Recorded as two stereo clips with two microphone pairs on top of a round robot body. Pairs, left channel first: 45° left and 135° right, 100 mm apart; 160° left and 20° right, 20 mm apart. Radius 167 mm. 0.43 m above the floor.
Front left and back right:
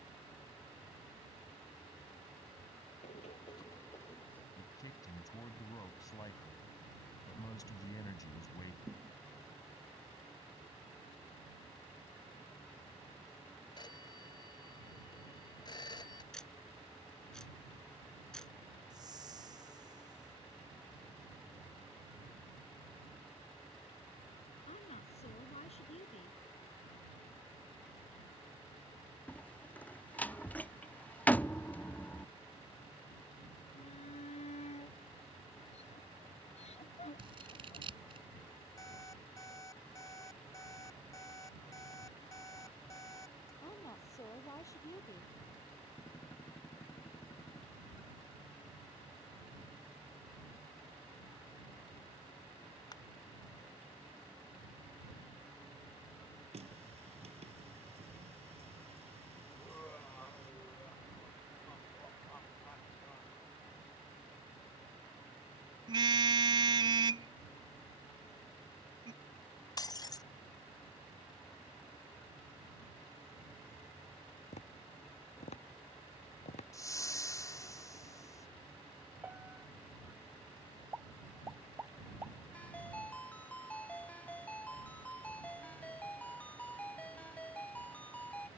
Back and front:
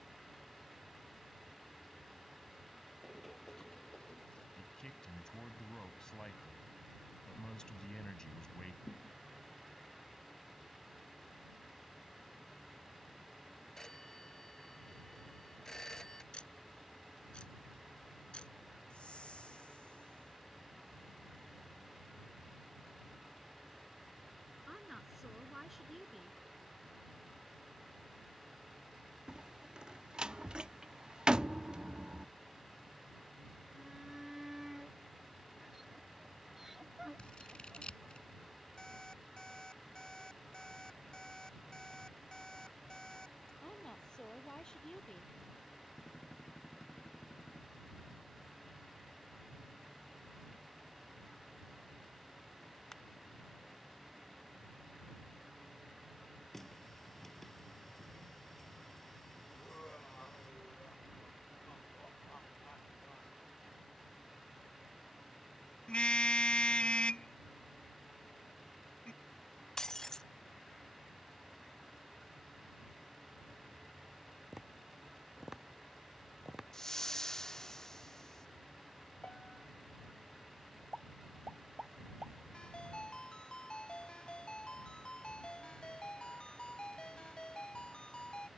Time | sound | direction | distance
3.0 | running footsteps | 40° left | ?
4.6 | a man speaking | 100° left | ?
8.9 | a thud | 145° left | ?
13.8 | a phone ringing | 90° left | ?
16.3 | ticking | 125° left | ?
18.9 | a whoosh | 175° left | ?
24.7 | a woman speaking | 55° left | ?
29.3 | a door slam | 35° right | ?
33.7 | a shout | 45° left | ?
37.2 | scissors | 175° right | ?
38.8 | an alarm clock | 100° left | ?
43.6 | a woman speaking | 100° left | ?
46.0 | a gunshot | 110° left | ?
52.9 | crushing | 95° left | ?
56.5 | a running tap | 130° right | ?
59.5 | laughter | 120° left | ?
65.9 | a car horn | straight behind | ?
69.8 | breaking glass | 95° left | ?
74.5 | tapping | 40° left | ?
76.7 | a whoosh | 100° left | ?
79.2 | a piano | 150° left | ?
80.9 | a pop | 70° right | ?
82.5 | a ringtone | 120° left | ?